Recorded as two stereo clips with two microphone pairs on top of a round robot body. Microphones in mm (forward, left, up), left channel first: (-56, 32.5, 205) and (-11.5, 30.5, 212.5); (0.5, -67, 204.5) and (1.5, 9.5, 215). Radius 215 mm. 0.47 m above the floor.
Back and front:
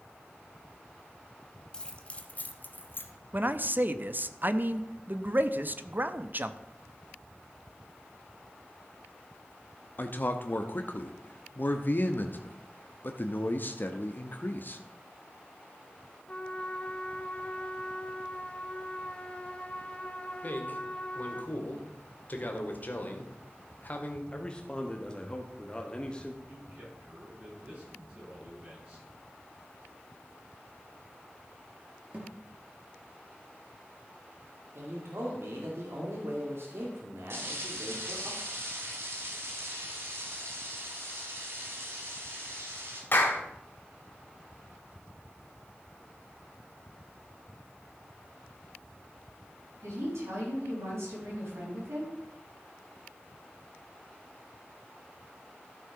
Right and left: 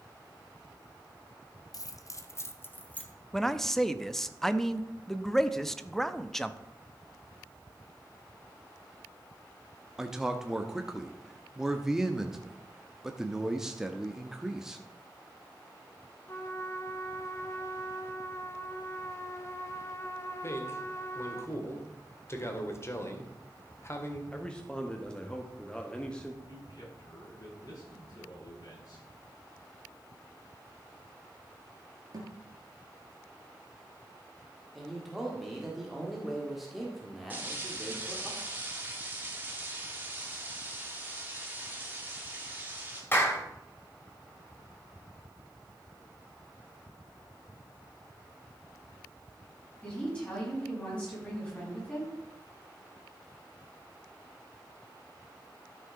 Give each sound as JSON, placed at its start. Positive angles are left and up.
{"t": 1.7, "sound": "keys jangling", "azimuth_deg": -115, "distance_m": 1.1}
{"t": 3.3, "sound": "a man speaking", "azimuth_deg": -20, "distance_m": 0.9}
{"t": 10.0, "sound": "a man speaking", "azimuth_deg": 180, "distance_m": 1.0}
{"t": 16.3, "sound": "a trumpet", "azimuth_deg": -130, "distance_m": 1.2}
{"t": 20.4, "sound": "a man speaking", "azimuth_deg": -140, "distance_m": 2.0}
{"t": 24.3, "sound": "a man speaking", "azimuth_deg": -150, "distance_m": 1.5}
{"t": 26.5, "sound": "a man speaking", "azimuth_deg": -55, "distance_m": 5.5}
{"t": 32.1, "sound": "a thud", "azimuth_deg": 55, "distance_m": 3.0}
{"t": 34.8, "sound": "a man speaking", "azimuth_deg": -5, "distance_m": 2.0}
{"t": 37.3, "sound": "frying", "azimuth_deg": 20, "distance_m": 3.5}
{"t": 43.1, "sound": "a clap", "azimuth_deg": -150, "distance_m": 3.0}
{"t": 49.8, "sound": "a woman speaking", "azimuth_deg": -20, "distance_m": 5.5}